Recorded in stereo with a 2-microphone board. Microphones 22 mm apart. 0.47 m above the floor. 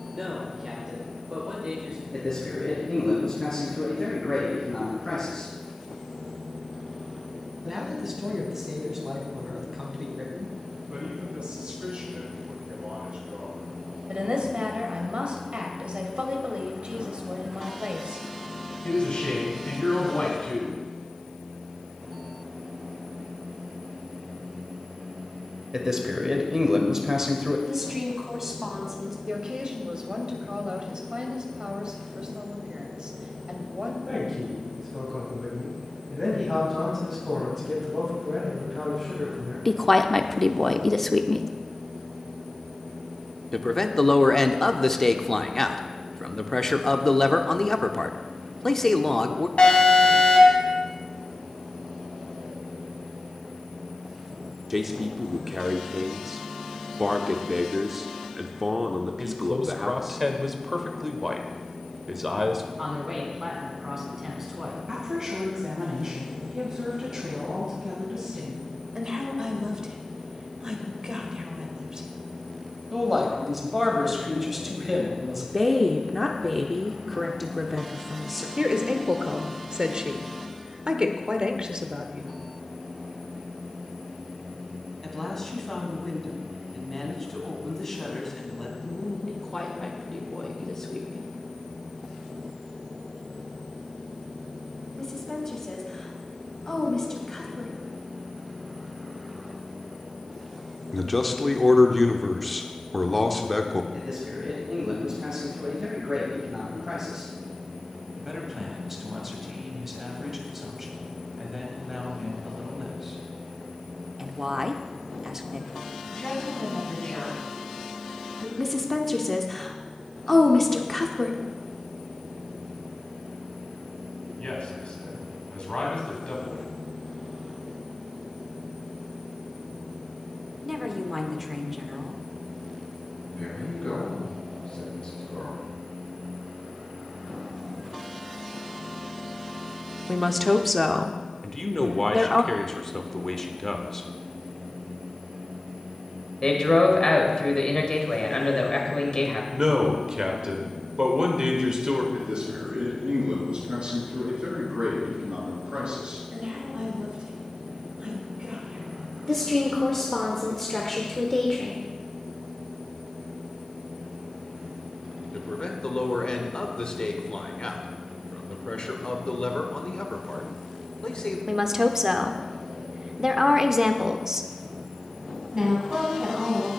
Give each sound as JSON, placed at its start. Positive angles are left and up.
{"t": 0.1, "sound": "a man speaking", "side_deg": -20, "distance_m": 1.9}
{"t": 2.1, "sound": "a man speaking", "side_deg": 35, "distance_m": 5.0}
{"t": 7.6, "sound": "a man speaking", "side_deg": -20, "distance_m": 3.5}
{"t": 10.9, "sound": "a man speaking", "side_deg": -70, "distance_m": 4.5}
{"t": 14.1, "sound": "a woman speaking", "side_deg": -65, "distance_m": 2.0}
{"t": 18.8, "sound": "a man speaking", "side_deg": 70, "distance_m": 4.5}
{"t": 25.7, "sound": "a man speaking", "side_deg": -25, "distance_m": 1.7}
{"t": 27.7, "sound": "a woman speaking", "side_deg": -15, "distance_m": 2.5}
{"t": 29.2, "sound": "a woman speaking", "side_deg": -45, "distance_m": 2.0}
{"t": 34.1, "sound": "a man speaking", "side_deg": 10, "distance_m": 3.0}
{"t": 39.6, "sound": "a woman speaking", "side_deg": 10, "distance_m": 0.7}
{"t": 43.5, "sound": "a man speaking", "side_deg": 20, "distance_m": 0.7}
{"t": 49.6, "sound": "an alarm", "side_deg": 65, "distance_m": 3.5}
{"t": 54.7, "sound": "a man speaking", "side_deg": -10, "distance_m": 0.7}
{"t": 59.2, "sound": "a man speaking", "side_deg": -10, "distance_m": 1.3}
{"t": 62.8, "sound": "a man speaking", "side_deg": -20, "distance_m": 4.0}
{"t": 64.9, "sound": "a woman speaking", "side_deg": -30, "distance_m": 3.0}
{"t": 69.0, "sound": "a woman speaking", "side_deg": -35, "distance_m": 2.0}
{"t": 72.9, "sound": "a man speaking", "side_deg": -10, "distance_m": 2.0}
{"t": 75.5, "sound": "a woman speaking", "side_deg": 0, "distance_m": 0.8}
{"t": 78.6, "sound": "a woman speaking", "side_deg": -45, "distance_m": 1.1}
{"t": 85.0, "sound": "a woman speaking", "side_deg": 20, "distance_m": 3.0}
{"t": 89.3, "sound": "a woman speaking", "side_deg": 25, "distance_m": 1.8}
{"t": 95.0, "sound": "a woman speaking", "side_deg": 20, "distance_m": 2.5}
{"t": 100.9, "sound": "a man speaking", "side_deg": 0, "distance_m": 1.0}
{"t": 103.9, "sound": "a man speaking", "side_deg": -30, "distance_m": 3.0}
{"t": 108.2, "sound": "a man speaking", "side_deg": -10, "distance_m": 3.0}
{"t": 114.2, "sound": "a woman speaking", "side_deg": -20, "distance_m": 0.8}
{"t": 116.1, "sound": "a woman speaking", "side_deg": 45, "distance_m": 3.0}
{"t": 118.6, "sound": "a woman speaking", "side_deg": 10, "distance_m": 1.1}
{"t": 124.4, "sound": "a man speaking", "side_deg": 60, "distance_m": 3.0}
{"t": 130.7, "sound": "a woman speaking", "side_deg": -5, "distance_m": 1.2}
{"t": 133.3, "sound": "a man speaking", "side_deg": 60, "distance_m": 6.0}
{"t": 140.1, "sound": "a woman speaking", "side_deg": 0, "distance_m": 0.7}
{"t": 141.4, "sound": "a man speaking", "side_deg": 20, "distance_m": 1.1}
{"t": 146.4, "sound": "a man speaking", "side_deg": 40, "distance_m": 1.8}
{"t": 149.5, "sound": "a man speaking", "side_deg": -40, "distance_m": 1.7}
{"t": 152.1, "sound": "a man speaking", "side_deg": -60, "distance_m": 5.0}
{"t": 156.3, "sound": "a woman speaking", "side_deg": -75, "distance_m": 6.0}
{"t": 159.3, "sound": "a woman speaking", "side_deg": 20, "distance_m": 1.3}
{"t": 165.3, "sound": "a man speaking", "side_deg": 45, "distance_m": 1.5}
{"t": 171.5, "sound": "a woman speaking", "side_deg": -25, "distance_m": 0.8}
{"t": 175.5, "sound": "a woman speaking", "side_deg": -35, "distance_m": 3.5}